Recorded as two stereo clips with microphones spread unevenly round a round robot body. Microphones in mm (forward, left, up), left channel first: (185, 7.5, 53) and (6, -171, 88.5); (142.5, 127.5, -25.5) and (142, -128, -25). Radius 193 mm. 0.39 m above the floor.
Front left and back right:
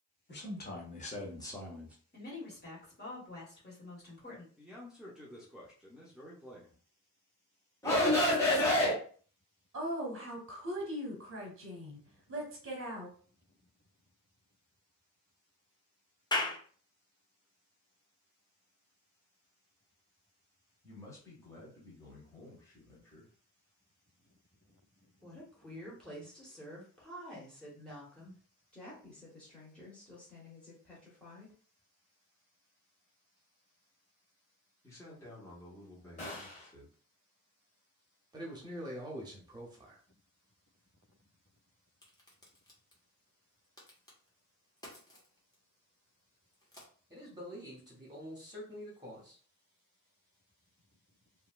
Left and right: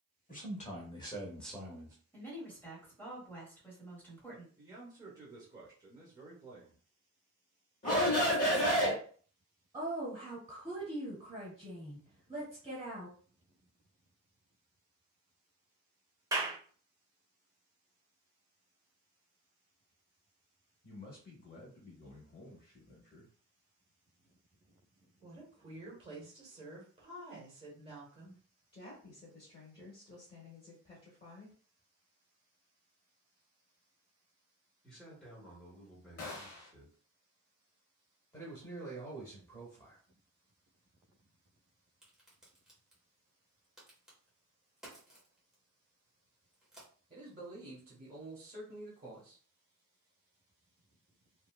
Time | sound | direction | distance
0.3 | a man speaking | 40° left | 1.2 m
2.1 | a woman speaking | 10° left | 1.8 m
4.6 | a man speaking | 35° right | 1.0 m
7.8 | a shout | 95° left | 1.1 m
9.7 | a woman speaking | 155° right | 1.0 m
16.3 | a clap | 20° right | 0.9 m
20.8 | a man speaking | 100° left | 1.0 m
25.2 | a woman speaking | 30° right | 1.4 m
28.7 | a woman speaking | 95° left | 1.0 m
34.8 | a man speaking | 10° left | 1.4 m
36.2 | a gunshot | 105° left | 0.6 m
38.3 | a man speaking | 155° left | 0.8 m
42.0 | a crack | 5° right | 1.4 m
47.1 | a man speaking | 60° right | 1.4 m